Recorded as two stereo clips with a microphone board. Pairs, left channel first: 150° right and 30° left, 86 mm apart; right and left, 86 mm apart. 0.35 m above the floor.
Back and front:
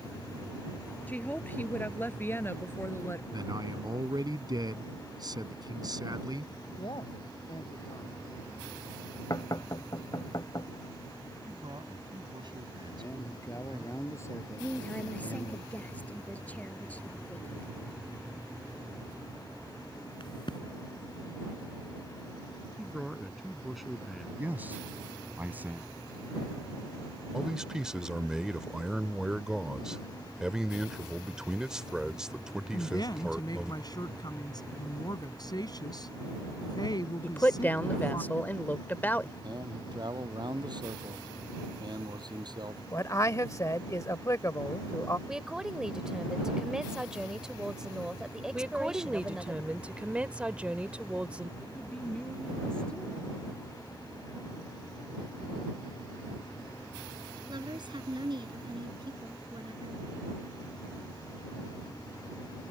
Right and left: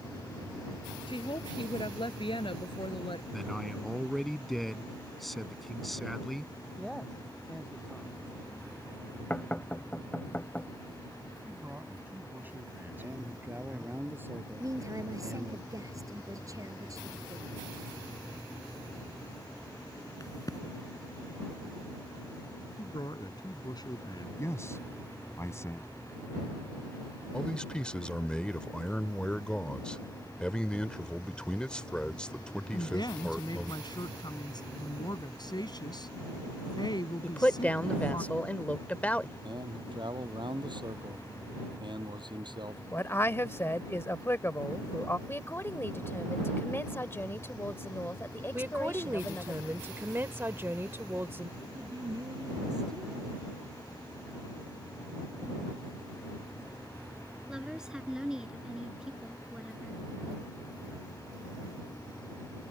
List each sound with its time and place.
1.1 s a woman speaking: 80° right; by 3.2 s 90° right
3.3 s a man speaking: straight ahead
6.8 s a man speaking: 175° right
9.3 s knocking: 155° right
11.5 s a man speaking: 25° left
13.0 s a man speaking: 155° left
14.6 s a woman speaking: 140° left
20.2 s a crack: 135° right
22.8 s a man speaking: 60° right
24.4 s a man speaking: 35° right
27.3 s a man speaking: 35° right
32.7 s a woman speaking: 120° right
37.2 s a woman speaking: 130° right
39.4 s a man speaking: 65° left
42.9 s a man speaking: 135° right
45.3 s a woman speaking: 45° right
48.5 s a woman speaking: 85° left
51.6 s a woman speaking: 130° left
57.5 s a woman speaking: 10° left